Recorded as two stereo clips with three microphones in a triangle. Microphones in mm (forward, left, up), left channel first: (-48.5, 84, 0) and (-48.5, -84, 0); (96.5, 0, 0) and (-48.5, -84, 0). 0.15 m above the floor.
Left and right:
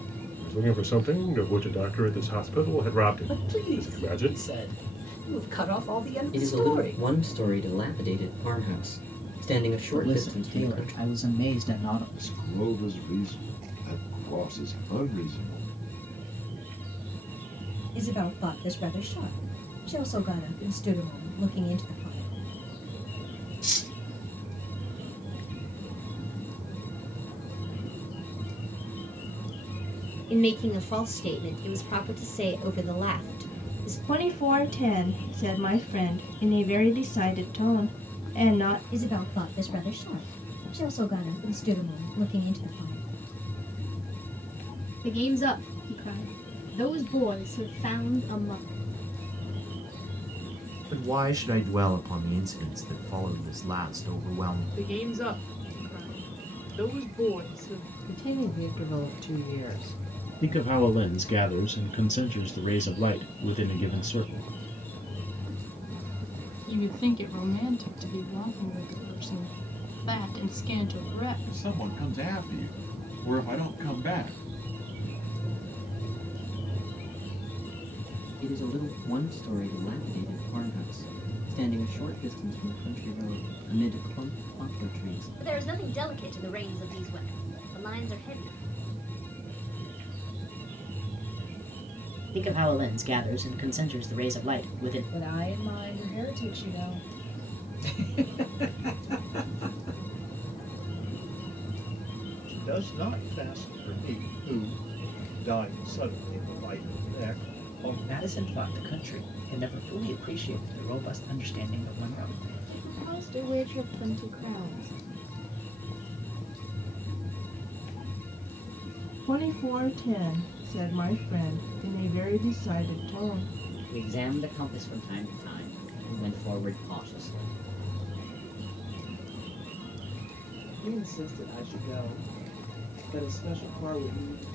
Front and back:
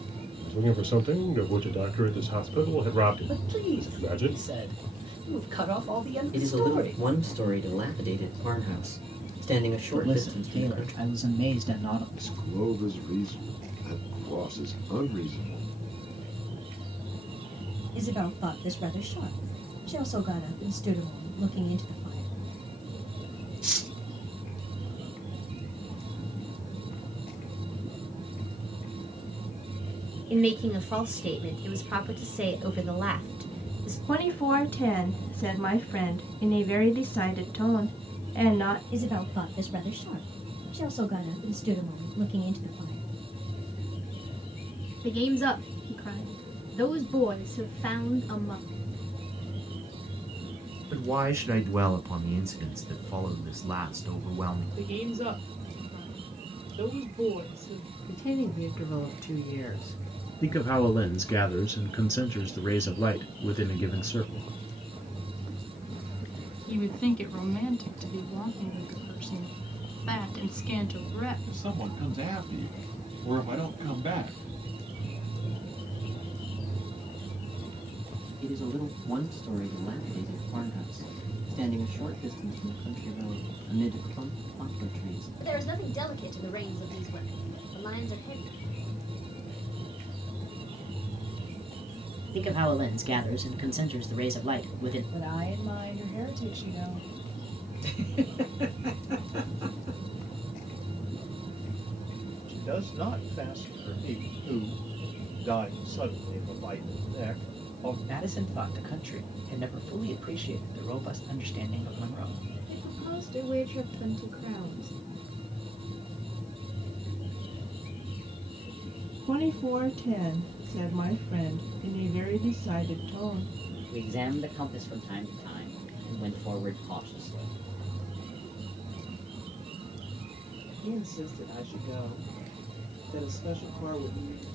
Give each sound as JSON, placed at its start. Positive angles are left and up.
{"t": 0.4, "sound": "a man speaking", "azimuth_deg": 160, "distance_m": 2.0}
{"t": 3.3, "sound": "a man speaking", "azimuth_deg": 155, "distance_m": 2.5}
{"t": 6.3, "sound": "a man speaking", "azimuth_deg": 140, "distance_m": 3.0}
{"t": 9.9, "sound": "a man speaking", "azimuth_deg": 150, "distance_m": 3.0}
{"t": 12.1, "sound": "a man speaking", "azimuth_deg": 120, "distance_m": 3.0}
{"t": 17.9, "sound": "a woman speaking", "azimuth_deg": 145, "distance_m": 3.0}
{"t": 23.6, "sound": "cutlery clinking", "azimuth_deg": 125, "distance_m": 2.0}
{"t": 30.3, "sound": "a woman speaking", "azimuth_deg": 130, "distance_m": 1.9}
{"t": 34.1, "sound": "a woman speaking", "azimuth_deg": 105, "distance_m": 1.9}
{"t": 38.9, "sound": "a woman speaking", "azimuth_deg": 135, "distance_m": 4.0}
{"t": 45.0, "sound": "a woman speaking", "azimuth_deg": 110, "distance_m": 2.0}
{"t": 50.9, "sound": "a man speaking", "azimuth_deg": -110, "distance_m": 1.2}
{"t": 54.8, "sound": "a woman speaking", "azimuth_deg": 175, "distance_m": 1.7}
{"t": 58.1, "sound": "a woman speaking", "azimuth_deg": 85, "distance_m": 1.1}
{"t": 60.4, "sound": "a man speaking", "azimuth_deg": 95, "distance_m": 2.0}
{"t": 66.7, "sound": "a woman speaking", "azimuth_deg": 110, "distance_m": 1.3}
{"t": 71.5, "sound": "a man speaking", "azimuth_deg": 155, "distance_m": 2.5}
{"t": 78.4, "sound": "a man speaking", "azimuth_deg": 125, "distance_m": 3.5}
{"t": 85.4, "sound": "a woman speaking", "azimuth_deg": 20, "distance_m": 1.3}
{"t": 92.3, "sound": "a man speaking", "azimuth_deg": -115, "distance_m": 1.5}
{"t": 95.1, "sound": "a woman speaking", "azimuth_deg": 145, "distance_m": 3.0}
{"t": 97.8, "sound": "a giggle", "azimuth_deg": 140, "distance_m": 3.5}
{"t": 102.5, "sound": "a man speaking", "azimuth_deg": 130, "distance_m": 4.0}
{"t": 108.1, "sound": "a man speaking", "azimuth_deg": 125, "distance_m": 3.0}
{"t": 112.7, "sound": "a woman speaking", "azimuth_deg": -115, "distance_m": 2.0}
{"t": 119.3, "sound": "a woman speaking", "azimuth_deg": 155, "distance_m": 3.0}
{"t": 123.9, "sound": "a man speaking", "azimuth_deg": 135, "distance_m": 3.5}
{"t": 130.8, "sound": "a woman speaking", "azimuth_deg": 145, "distance_m": 2.5}